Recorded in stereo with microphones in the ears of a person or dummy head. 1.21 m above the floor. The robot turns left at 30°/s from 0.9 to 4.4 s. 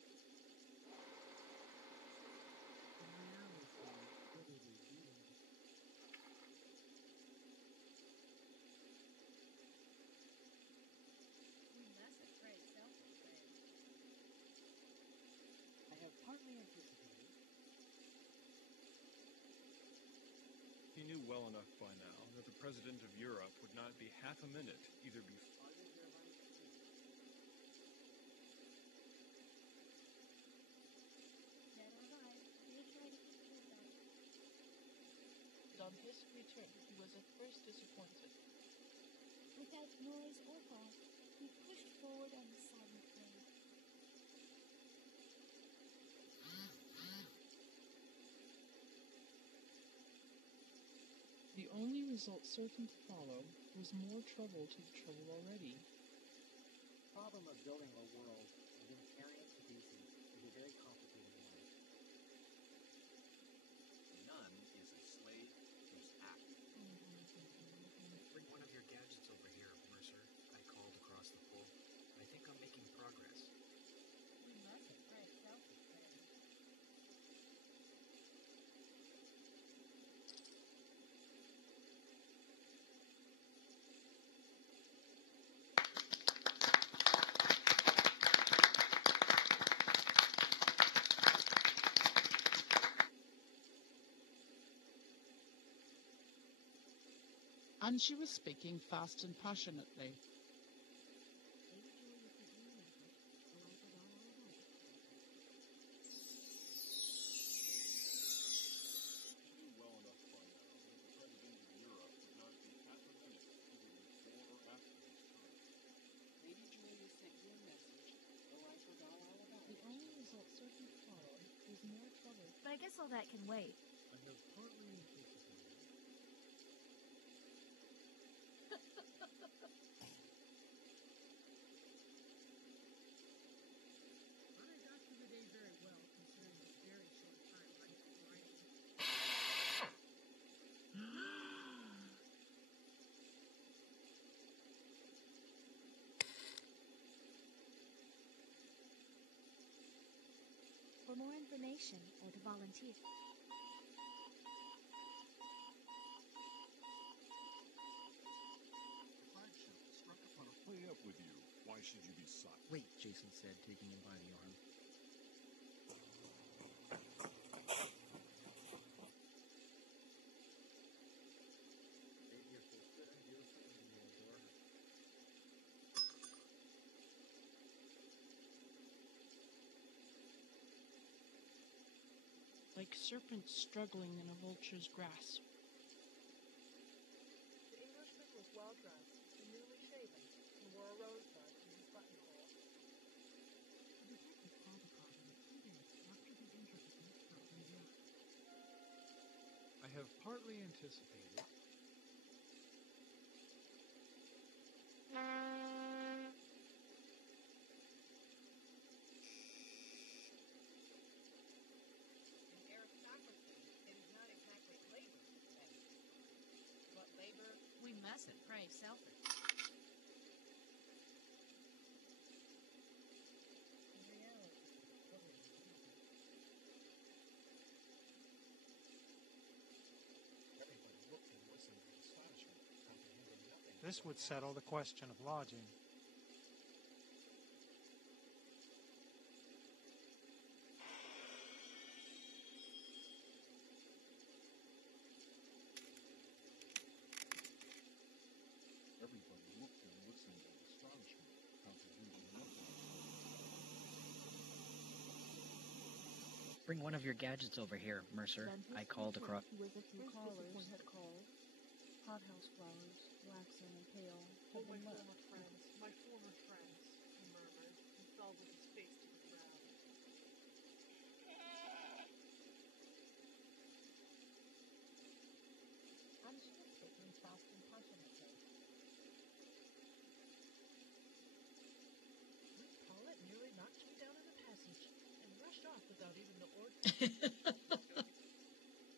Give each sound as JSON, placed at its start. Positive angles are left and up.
{"t": 3.0, "sound": "a man speaking", "azimuth_deg": -100}
{"t": 6.0, "sound": "a splash", "side_deg": -15}
{"t": 11.7, "sound": "a woman speaking", "side_deg": -45}
{"t": 15.9, "sound": "a man speaking", "side_deg": -35}
{"t": 21.0, "sound": "a man speaking", "side_deg": 50}
{"t": 25.6, "sound": "a man speaking", "side_deg": -55}
{"t": 31.7, "sound": "a woman speaking", "side_deg": 45}
{"t": 35.7, "sound": "a woman speaking", "side_deg": 35}
{"t": 39.5, "sound": "a woman speaking", "side_deg": -30}
{"t": 46.3, "sound": "a phone buzzing", "side_deg": 25}
{"t": 51.5, "sound": "a woman speaking", "side_deg": -35}
{"t": 57.1, "sound": "a man speaking", "side_deg": 40}
{"t": 64.1, "sound": "a man speaking", "side_deg": 70}
{"t": 66.5, "sound": "a woman speaking", "side_deg": -60}
{"t": 68.3, "sound": "a man speaking", "side_deg": 75}
{"t": 74.4, "sound": "a woman speaking", "side_deg": 65}
{"t": 80.3, "sound": "a dropped coin", "side_deg": 75}
{"t": 85.8, "sound": "a clap", "side_deg": 25}
{"t": 97.8, "sound": "a woman speaking", "side_deg": 25}
{"t": 101.7, "sound": "a woman speaking", "side_deg": 35}
{"t": 106.0, "sound": "a chime", "side_deg": 10}
{"t": 109.4, "sound": "a man speaking", "side_deg": 30}
{"t": 116.4, "sound": "a woman speaking", "side_deg": 45}
{"t": 119.7, "sound": "a woman speaking", "side_deg": -25}
{"t": 122.6, "sound": "a woman speaking", "side_deg": 60}
{"t": 124.1, "sound": "a man speaking", "side_deg": -35}
{"t": 128.6, "sound": "laughter", "side_deg": 25}
{"t": 130.0, "sound": "a clunk", "side_deg": 85}
{"t": 134.6, "sound": "a woman speaking", "side_deg": -60}
{"t": 139.0, "sound": "a drill", "side_deg": 5}
{"t": 140.9, "sound": "a gasp", "side_deg": 5}
{"t": 146.2, "sound": "a crack", "side_deg": 60}
{"t": 151.1, "sound": "a woman speaking", "side_deg": -50}
{"t": 153.0, "sound": "an alarm clock", "side_deg": -25}
{"t": 159.2, "sound": "a man speaking", "side_deg": -80}
{"t": 160.7, "sound": "a man speaking", "side_deg": -40}
{"t": 162.7, "sound": "a man speaking", "side_deg": 60}
{"t": 165.9, "sound": "running footsteps", "side_deg": -25}
{"t": 172.3, "sound": "a man speaking", "side_deg": 55}
{"t": 176.0, "sound": "breaking glass", "side_deg": -65}
{"t": 182.8, "sound": "a woman speaking", "side_deg": 40}
{"t": 187.7, "sound": "a woman speaking", "side_deg": -15}
{"t": 194.0, "sound": "a woman speaking", "side_deg": 55}
{"t": 198.4, "sound": "a trumpet", "side_deg": -35}
{"t": 199.8, "sound": "a man speaking", "side_deg": 0}
{"t": 201.4, "sound": "dripping", "side_deg": 75}
{"t": 205.1, "sound": "a trumpet", "side_deg": -40}
{"t": 209.2, "sound": "a doorbell", "side_deg": 80}
{"t": 212.5, "sound": "a man speaking", "side_deg": 40}
{"t": 217.8, "sound": "a woman speaking", "side_deg": 80}
{"t": 219.2, "sound": "chewing", "side_deg": -65}
{"t": 223.9, "sound": "a man speaking", "side_deg": -40}
{"t": 230.6, "sound": "a man speaking", "side_deg": -40}
{"t": 233.8, "sound": "a man speaking", "side_deg": 0}
{"t": 240.8, "sound": "breaking glass", "side_deg": 40}
{"t": 245.8, "sound": "a crack", "side_deg": -50}
{"t": 249.0, "sound": "a man speaking", "side_deg": 45}
{"t": 252.1, "sound": "a hair dryer", "side_deg": -75}
{"t": 256.7, "sound": "a man speaking", "side_deg": -5}
{"t": 258.4, "sound": "a woman speaking", "side_deg": -45}
{"t": 259.9, "sound": "a woman speaking", "side_deg": 20}
{"t": 264.5, "sound": "a woman speaking", "side_deg": -40}
{"t": 270.9, "sound": "a gasp", "side_deg": -40}
{"t": 276.2, "sound": "a woman speaking", "side_deg": 25}
{"t": 282.6, "sound": "a woman speaking", "side_deg": -50}
{"t": 286.8, "sound": "a giggle", "side_deg": 35}